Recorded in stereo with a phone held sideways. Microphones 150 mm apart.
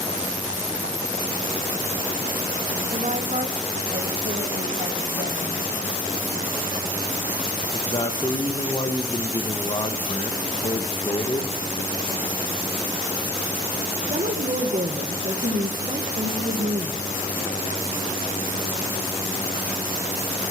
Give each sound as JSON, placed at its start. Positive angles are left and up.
{"t": 2.9, "sound": "a woman speaking", "side_deg": -65, "distance_m": 1.6}
{"t": 7.7, "sound": "a man speaking", "side_deg": 30, "distance_m": 0.9}
{"t": 14.1, "sound": "a woman speaking", "side_deg": -60, "distance_m": 1.3}